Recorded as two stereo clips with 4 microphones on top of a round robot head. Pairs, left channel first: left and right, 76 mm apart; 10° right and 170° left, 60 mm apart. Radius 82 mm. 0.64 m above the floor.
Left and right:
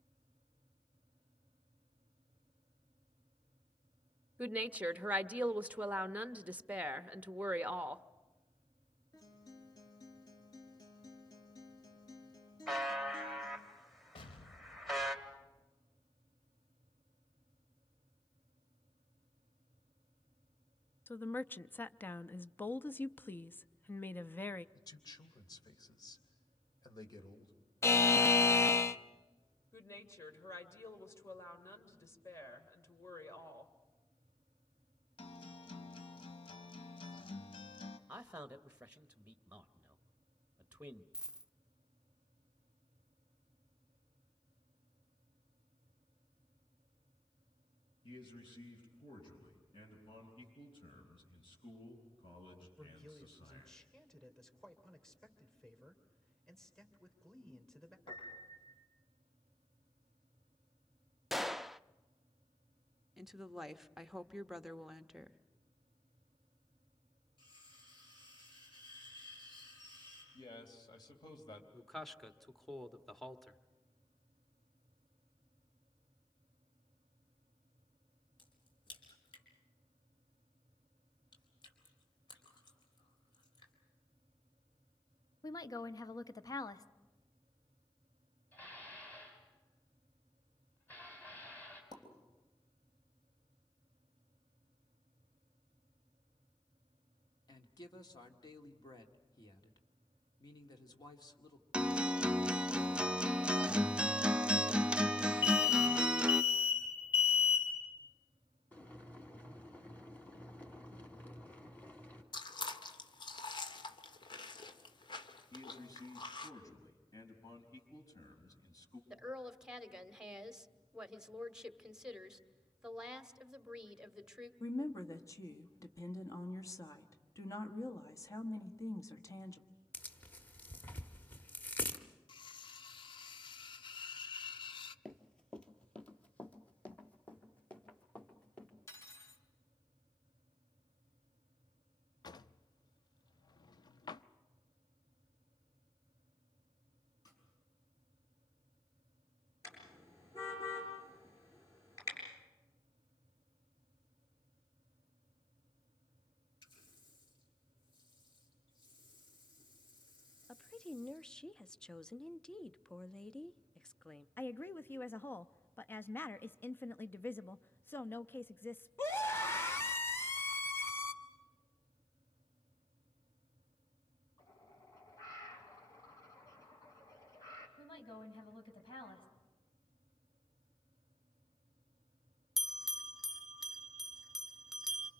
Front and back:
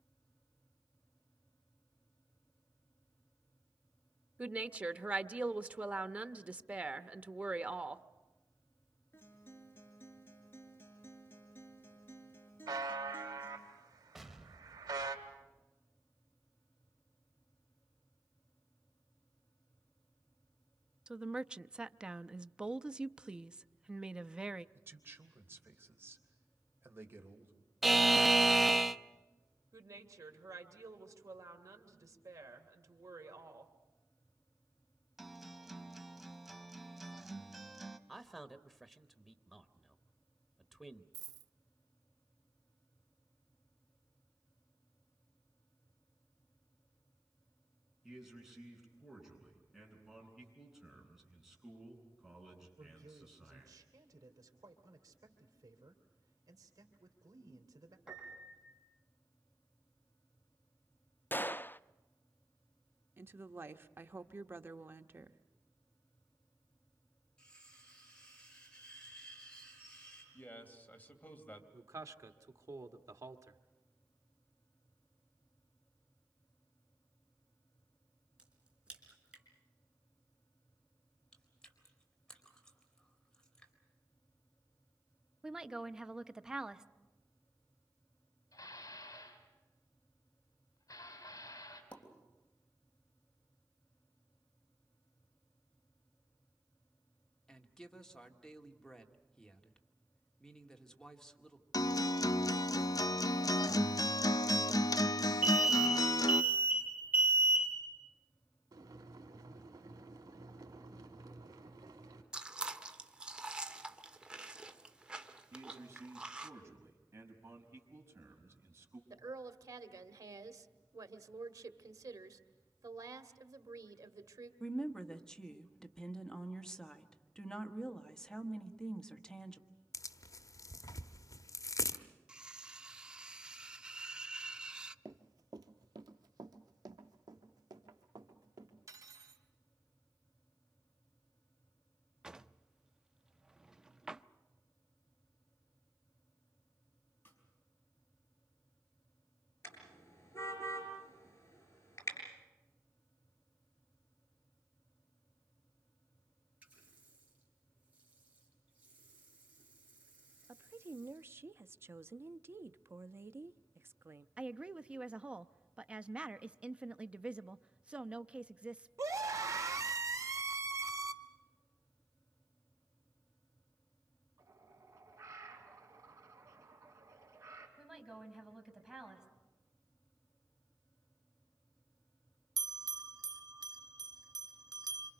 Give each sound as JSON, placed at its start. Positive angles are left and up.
{"t": 4.4, "sound": "a woman speaking", "azimuth_deg": -145, "distance_m": 0.8}
{"t": 9.1, "sound": "a guitar", "azimuth_deg": 45, "distance_m": 2.5}
{"t": 12.7, "sound": "a buzzer", "azimuth_deg": 180, "distance_m": 2.0}
{"t": 14.2, "sound": "an explosion", "azimuth_deg": 85, "distance_m": 0.7}
{"t": 21.1, "sound": "a woman speaking", "azimuth_deg": 115, "distance_m": 0.6}
{"t": 24.8, "sound": "a man speaking", "azimuth_deg": 120, "distance_m": 3.0}
{"t": 27.8, "sound": "a buzzer", "azimuth_deg": 85, "distance_m": 0.9}
{"t": 29.7, "sound": "a woman speaking", "azimuth_deg": 140, "distance_m": 3.0}
{"t": 35.2, "sound": "a guitar", "azimuth_deg": 85, "distance_m": 1.1}
{"t": 38.1, "sound": "a man speaking", "azimuth_deg": -115, "distance_m": 1.0}
{"t": 41.1, "sound": "a dropped coin", "azimuth_deg": -170, "distance_m": 0.7}
{"t": 48.0, "sound": "a man speaking", "azimuth_deg": 85, "distance_m": 9.0}
{"t": 52.8, "sound": "a man speaking", "azimuth_deg": 170, "distance_m": 3.0}
{"t": 58.1, "sound": "a piano", "azimuth_deg": 90, "distance_m": 7.0}
{"t": 61.3, "sound": "a gunshot", "azimuth_deg": -5, "distance_m": 0.5}
{"t": 63.2, "sound": "a woman speaking", "azimuth_deg": -175, "distance_m": 1.1}
{"t": 67.4, "sound": "cutlery clinking", "azimuth_deg": 65, "distance_m": 8.5}
{"t": 70.3, "sound": "a man speaking", "azimuth_deg": 55, "distance_m": 3.0}
{"t": 71.7, "sound": "a man speaking", "azimuth_deg": 175, "distance_m": 1.6}
{"t": 78.4, "sound": "a crack", "azimuth_deg": 95, "distance_m": 4.5}
{"t": 81.3, "sound": "chewing", "azimuth_deg": 70, "distance_m": 4.0}
{"t": 85.4, "sound": "a woman speaking", "azimuth_deg": 95, "distance_m": 1.0}
{"t": 88.5, "sound": "dishes clattering", "azimuth_deg": 20, "distance_m": 3.0}
{"t": 91.9, "sound": "a pop", "azimuth_deg": 60, "distance_m": 4.0}
{"t": 97.5, "sound": "a woman speaking", "azimuth_deg": 70, "distance_m": 2.0}
{"t": 101.7, "sound": "a guitar", "azimuth_deg": -15, "distance_m": 0.5}
{"t": 105.4, "sound": "an alarm", "azimuth_deg": 105, "distance_m": 9.0}
{"t": 108.7, "sound": "boiling", "azimuth_deg": 160, "distance_m": 3.0}
{"t": 112.3, "sound": "chewing", "azimuth_deg": 95, "distance_m": 1.6}
{"t": 115.5, "sound": "a man speaking", "azimuth_deg": 130, "distance_m": 6.0}
{"t": 119.1, "sound": "a woman speaking", "azimuth_deg": -170, "distance_m": 1.7}
{"t": 124.6, "sound": "a woman speaking", "azimuth_deg": 65, "distance_m": 1.6}
{"t": 129.9, "sound": "tearing paper", "azimuth_deg": 20, "distance_m": 1.0}
{"t": 132.3, "sound": "cutlery clinking", "azimuth_deg": 95, "distance_m": 0.7}
{"t": 135.1, "sound": "running footsteps", "azimuth_deg": 175, "distance_m": 0.7}
{"t": 138.9, "sound": "cutlery clinking", "azimuth_deg": 140, "distance_m": 3.0}
{"t": 142.2, "sound": "a drawer", "azimuth_deg": 95, "distance_m": 0.6}
{"t": 147.2, "sound": "a snare drum", "azimuth_deg": 50, "distance_m": 5.5}
{"t": 149.6, "sound": "a car horn", "azimuth_deg": 35, "distance_m": 7.5}
{"t": 156.6, "sound": "a running tap", "azimuth_deg": 105, "distance_m": 9.0}
{"t": 160.5, "sound": "a woman speaking", "azimuth_deg": 165, "distance_m": 0.7}
{"t": 164.4, "sound": "a woman speaking", "azimuth_deg": 120, "distance_m": 0.6}
{"t": 169.0, "sound": "a scream", "azimuth_deg": 145, "distance_m": 2.5}
{"t": 174.4, "sound": "a bird", "azimuth_deg": 135, "distance_m": 3.0}
{"t": 177.8, "sound": "a woman speaking", "azimuth_deg": 90, "distance_m": 4.0}
{"t": 182.6, "sound": "a bell", "azimuth_deg": -175, "distance_m": 1.4}